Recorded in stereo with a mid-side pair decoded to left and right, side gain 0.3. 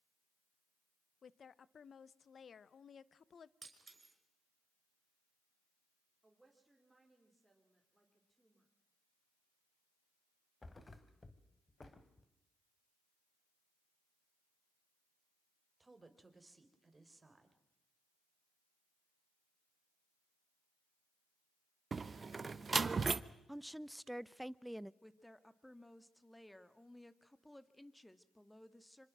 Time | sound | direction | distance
1.2 | a woman speaking | 60° left | 0.9 m
3.6 | breaking glass | 45° right | 6 m
6.2 | a woman speaking | 15° right | 4.5 m
10.6 | a thud | 35° left | 2.5 m
15.8 | a woman speaking | 30° right | 4 m
21.9 | a door slam | 45° right | 1.0 m
23.5 | a woman speaking | 5° right | 0.7 m
25.0 | a woman speaking | 10° left | 1.8 m